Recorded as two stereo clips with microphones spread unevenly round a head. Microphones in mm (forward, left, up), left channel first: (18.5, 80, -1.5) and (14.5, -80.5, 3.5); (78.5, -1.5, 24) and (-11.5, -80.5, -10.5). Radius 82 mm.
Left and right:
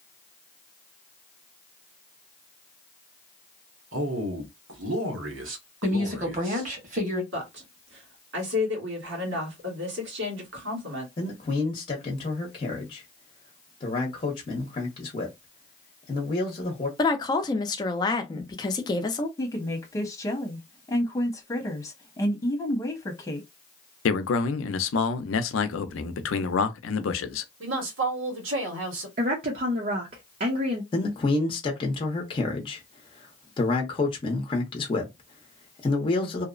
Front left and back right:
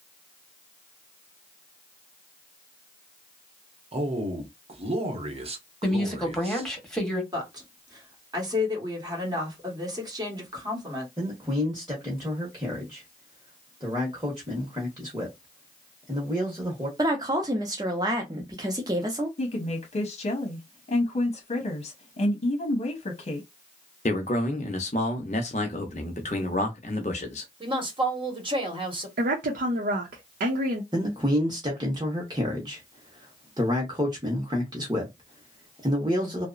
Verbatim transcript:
Oh, glorious, The musical glorious. branch figured. But I say that we have had enough of this exchange of compliments. Then the queen stepped into her carriage. The rag coachman cracked his whip, and the wheels of the horse... But I called him Mister Aladdin because he gave us a... He could make fish jelly, and quince fritters, and even wafer cake. They were growing in a small, nest-like opening between the rock and the bushes. We must follow the trail, house. Erect upon the rock, angry and... Then the queen stepped into her carriage. The rag coachman cracked his whip, and the wheels of the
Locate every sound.
3.9 s a man speaking: 105° right, 1.0 m
5.8 s a woman speaking: 45° right, 1.3 m
7.3 s a woman speaking: 80° right, 1.5 m
11.2 s a man speaking: 150° left, 0.8 m
17.0 s a woman speaking: 155° left, 0.5 m
19.4 s a woman speaking: 15° left, 0.8 m
24.1 s a man speaking: 95° left, 0.5 m
27.6 s a woman speaking: 95° right, 1.5 m
29.2 s a woman speaking: 135° right, 0.6 m
30.9 s a man speaking: 150° left, 0.6 m